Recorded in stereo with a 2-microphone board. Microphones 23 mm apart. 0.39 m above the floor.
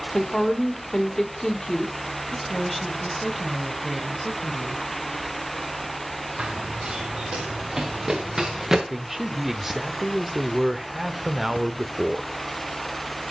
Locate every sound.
0.1 s a woman speaking: 20° left (ahead or behind), 1.2 m
2.3 s a woman speaking: centre (ahead or behind), 1.7 m
6.4 s running footsteps: 40° right (ahead or behind), 2.5 m; by 8.8 s 15° right (ahead or behind), 3 m
8.9 s a man speaking: 10° right (ahead or behind), 0.8 m